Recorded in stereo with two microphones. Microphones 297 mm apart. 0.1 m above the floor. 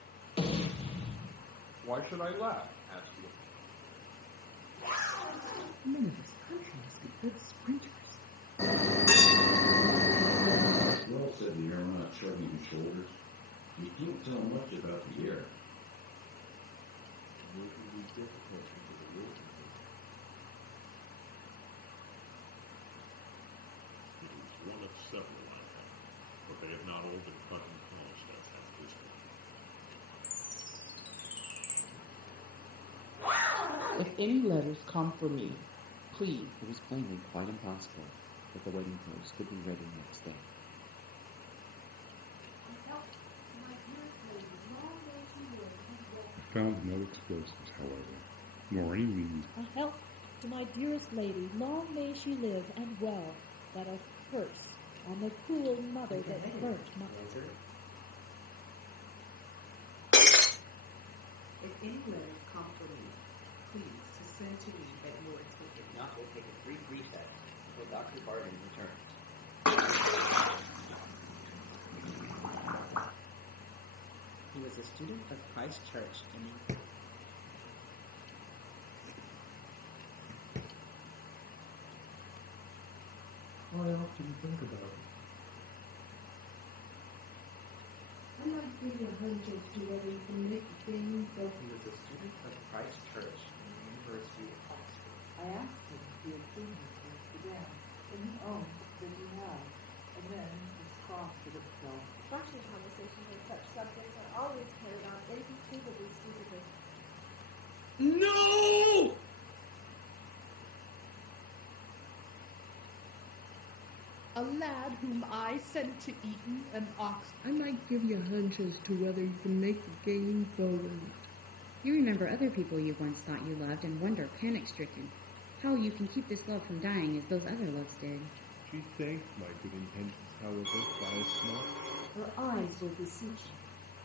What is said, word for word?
Why should I laugh? Asked the other. Men of this country must be good sprinters. Well, said the aeronaut, shrugging his shoulders. You can't tell much about the air. It will be difficult into the wilderness. It is one of several I have, but they have not all been cut and polished as has this one. If any letters come for me, please. It was plainly quite impossible that the wedding clothes could be ready next day. Found no explosives, however, nor any means. A health to my dearest lady, long may she live and well, that a curse on the cruel mother that burnt my... If any letters come for me, please to send to me at your instance. If not, we'll take a brief recess until Doctor Barton returns. He was a student of Christ Church in I often think about it. I like being a hunter to where you can make things up. He was a student of Christ Church in the University of Oxford. I asked him if he had seen his Instagram, and he owned that he had, and then was cross with himself. Russian conversations on such subjects are always carried on inconceivably stupidly. No! A lad whom I sent to Eton and Oxford. I might give you hunches to whether you can make the game forward. You remember other people you once thought you loved and wonder, panic-stricken, how you can keep this love from dying as those other loves did. She thanked my good intentions, however, by a smile. Her eyes were beseeching.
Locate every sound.
0.4 s an explosion: 20° left (ahead or behind), 5.5 m
1.8 s a man speaking: 5° right (ahead or behind), 6 m
3.4 s a zipper: 25° left (ahead or behind), 9.5 m
5.8 s a woman speaking: 40° right (ahead or behind), 2 m
8.6 s a bell: 10° left (ahead or behind), 4 m
11.1 s a man speaking: 55° left (ahead or behind), 7 m
17.4 s a man speaking: 70° left (ahead or behind), 4 m
24.2 s a man speaking: 55° right (ahead or behind), 3 m
30.2 s a chime: 55° right (ahead or behind), 1.1 m
31.9 s a zipper: 5° right (ahead or behind), 6 m
34.0 s a woman speaking: 15° right (ahead or behind), 2.5 m
36.6 s a man speaking: 20° left (ahead or behind), 2 m
42.7 s a woman speaking: 55° left (ahead or behind), 7 m
46.4 s a man speaking: 35° right (ahead or behind), 1.5 m
49.6 s a woman speaking: 20° left (ahead or behind), 1.7 m
56.1 s a man speaking: 50° left (ahead or behind), 5.5 m
60.1 s breaking glass: 40° left (ahead or behind), 4.5 m
61.6 s a woman speaking: 55° left (ahead or behind), 5 m
65.8 s a man speaking: 25° left (ahead or behind), 8.5 m
69.7 s a splash: 75° left (ahead or behind), 4 m
74.5 s a man speaking: 40° left (ahead or behind), 3 m
76.7 s a drawer: 25° right (ahead or behind), 1.0 m
83.6 s a man speaking: 40° left (ahead or behind), 3.5 m
88.4 s a woman speaking: 40° left (ahead or behind), 8 m
91.6 s a man speaking: 40° left (ahead or behind), 8 m
95.4 s a woman speaking: 10° left (ahead or behind), 7 m
102.3 s a woman speaking: 20° left (ahead or behind), 6 m
108.0 s a shout: 50° left (ahead or behind), 2 m
114.3 s a woman speaking: centre (ahead or behind), 2.5 m
117.4 s a woman speaking: 30° right (ahead or behind), 1.5 m
121.8 s a woman speaking: 30° right (ahead or behind), 1.7 m
128.7 s a man speaking: 25° right (ahead or behind), 1.9 m
130.7 s a violin: 70° left (ahead or behind), 8.5 m
132.2 s a woman speaking: 20° left (ahead or behind), 6.5 m